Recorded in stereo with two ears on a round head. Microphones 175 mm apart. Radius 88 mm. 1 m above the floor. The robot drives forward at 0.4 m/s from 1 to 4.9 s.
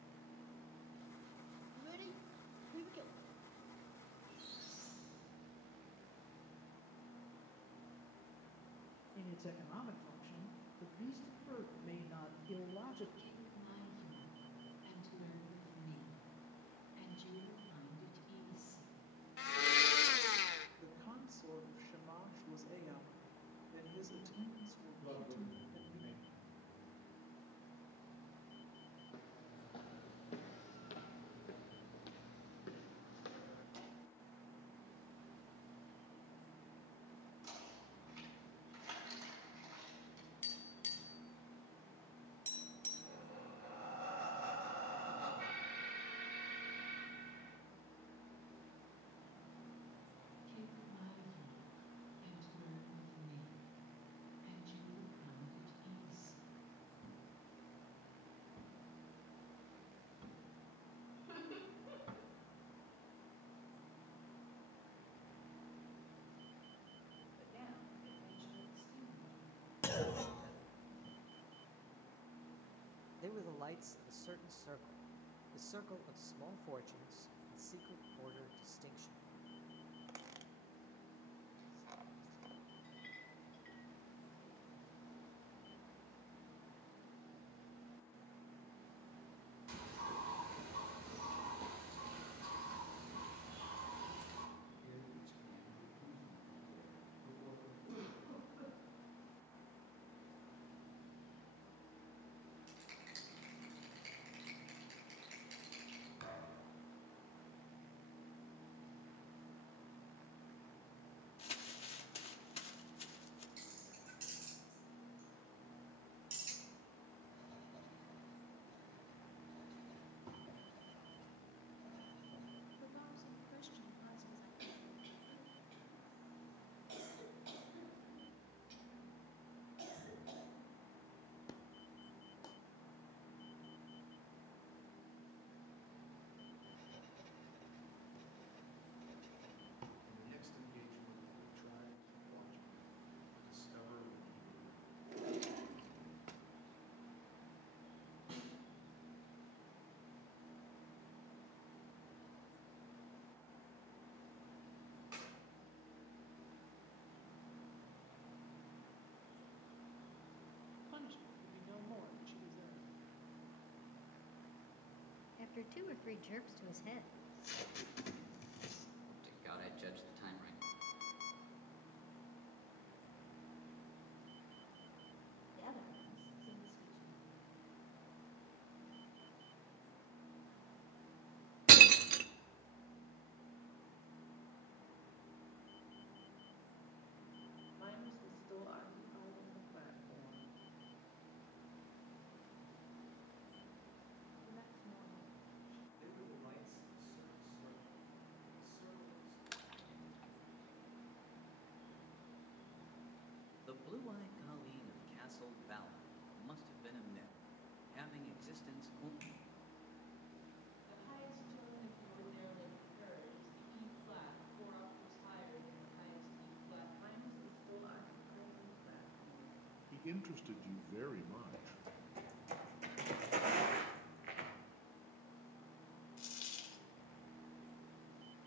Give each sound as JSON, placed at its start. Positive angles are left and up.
{"t": 1.7, "sound": "a child speaking", "side_deg": -20, "distance_m": 0.9}
{"t": 4.2, "sound": "a squeak", "side_deg": -50, "distance_m": 9.0}
{"t": 9.2, "sound": "a man speaking", "side_deg": 15, "distance_m": 1.2}
{"t": 13.2, "sound": "a woman speaking", "side_deg": 85, "distance_m": 2.5}
{"t": 19.4, "sound": "a blender", "side_deg": 60, "distance_m": 0.6}
{"t": 20.8, "sound": "a woman speaking", "side_deg": -20, "distance_m": 1.9}
{"t": 25.0, "sound": "a man speaking", "side_deg": -65, "distance_m": 8.0}
{"t": 29.1, "sound": "footsteps", "side_deg": 20, "distance_m": 2.5}
{"t": 33.7, "sound": "a pop", "side_deg": -70, "distance_m": 9.0}
{"t": 37.4, "sound": "knocking", "side_deg": -15, "distance_m": 6.5}
{"t": 40.4, "sound": "tapping", "side_deg": 10, "distance_m": 4.0}
{"t": 43.0, "sound": "breathing", "side_deg": -55, "distance_m": 3.0}
{"t": 45.4, "sound": "an alarm", "side_deg": -45, "distance_m": 5.0}
{"t": 50.5, "sound": "a woman speaking", "side_deg": -70, "distance_m": 6.5}
{"t": 57.0, "sound": "a thud", "side_deg": -30, "distance_m": 1.4}
{"t": 61.2, "sound": "laughter", "side_deg": -15, "distance_m": 4.5}
{"t": 67.4, "sound": "a woman speaking", "side_deg": -5, "distance_m": 5.0}
{"t": 69.8, "sound": "a clunk", "side_deg": 15, "distance_m": 0.9}
{"t": 73.2, "sound": "a man speaking", "side_deg": -20, "distance_m": 0.6}
{"t": 80.1, "sound": "a squeak", "side_deg": -20, "distance_m": 0.6}
{"t": 82.8, "sound": "a clink", "side_deg": 5, "distance_m": 2.5}
{"t": 89.7, "sound": "a bird", "side_deg": -60, "distance_m": 4.5}
{"t": 94.6, "sound": "a man speaking", "side_deg": -30, "distance_m": 8.0}
{"t": 97.8, "sound": "a giggle", "side_deg": -90, "distance_m": 6.5}
{"t": 102.7, "sound": "a finger snap", "side_deg": -70, "distance_m": 7.5}
{"t": 106.2, "sound": "a thud", "side_deg": -65, "distance_m": 4.5}
{"t": 111.4, "sound": "crumpling", "side_deg": 30, "distance_m": 1.2}
{"t": 113.6, "sound": "keys jangling", "side_deg": -50, "distance_m": 6.5}
{"t": 116.7, "sound": "writing", "side_deg": -25, "distance_m": 7.5}
{"t": 122.8, "sound": "a woman speaking", "side_deg": 55, "distance_m": 1.8}
{"t": 124.6, "sound": "a cough", "side_deg": -60, "distance_m": 5.5}
{"t": 131.5, "sound": "an explosion", "side_deg": 20, "distance_m": 0.6}
{"t": 136.6, "sound": "writing", "side_deg": -40, "distance_m": 1.6}
{"t": 140.1, "sound": "a man speaking", "side_deg": -75, "distance_m": 3.5}
{"t": 145.1, "sound": "a drawer", "side_deg": -35, "distance_m": 0.8}
{"t": 148.3, "sound": "a snare drum", "side_deg": -35, "distance_m": 3.5}
{"t": 155.1, "sound": "a clap", "side_deg": -20, "distance_m": 7.0}
{"t": 160.8, "sound": "a woman speaking", "side_deg": -25, "distance_m": 1.6}
{"t": 165.4, "sound": "a woman speaking", "side_deg": 40, "distance_m": 0.8}
{"t": 167.1, "sound": "tape being pulled", "side_deg": 50, "distance_m": 1.6}
{"t": 169.1, "sound": "a man speaking", "side_deg": -65, "distance_m": 2.5}
{"t": 170.6, "sound": "an alarm clock", "side_deg": 55, "distance_m": 0.6}
{"t": 175.6, "sound": "a woman speaking", "side_deg": 35, "distance_m": 1.5}
{"t": 181.7, "sound": "breaking glass", "side_deg": -45, "distance_m": 0.5}
{"t": 187.8, "sound": "a woman speaking", "side_deg": 20, "distance_m": 2.5}
{"t": 194.4, "sound": "a woman speaking", "side_deg": 10, "distance_m": 1.1}
{"t": 196.0, "sound": "a man speaking", "side_deg": -60, "distance_m": 8.0}
{"t": 199.5, "sound": "a splash", "side_deg": 0, "distance_m": 1.0}
{"t": 203.6, "sound": "a man speaking", "side_deg": 0, "distance_m": 1.3}
{"t": 209.2, "sound": "tapping", "side_deg": -70, "distance_m": 5.0}
{"t": 210.9, "sound": "a woman speaking", "side_deg": -65, "distance_m": 6.5}
{"t": 217.0, "sound": "a woman speaking", "side_deg": -70, "distance_m": 2.5}
{"t": 219.9, "sound": "a man speaking", "side_deg": -10, "distance_m": 0.8}
{"t": 221.5, "sound": "footsteps", "side_deg": -20, "distance_m": 2.0}
{"t": 226.2, "sound": "a dropped coin", "side_deg": 75, "distance_m": 1.6}